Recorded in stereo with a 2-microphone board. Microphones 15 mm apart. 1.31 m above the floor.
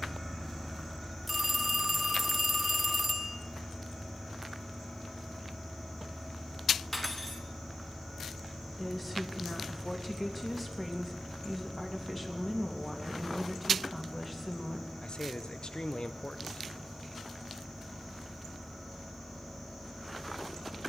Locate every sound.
1.3 s a phone ringing: 5° right (ahead or behind), 1.4 m
6.9 s cutlery clinking: 10° left (ahead or behind), 2.5 m
8.8 s a woman speaking: 10° left (ahead or behind), 2 m
15.0 s a man speaking: 70° left (ahead or behind), 0.6 m